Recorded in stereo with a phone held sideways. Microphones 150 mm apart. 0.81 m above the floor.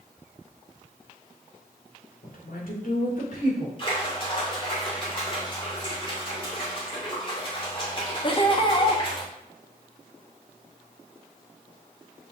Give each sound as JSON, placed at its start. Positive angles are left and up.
{"t": 2.2, "sound": "a woman speaking", "side_deg": 75, "distance_m": 2.5}
{"t": 3.8, "sound": "a splash", "side_deg": 35, "distance_m": 2.5}
{"t": 8.2, "sound": "laughter", "side_deg": 35, "distance_m": 1.0}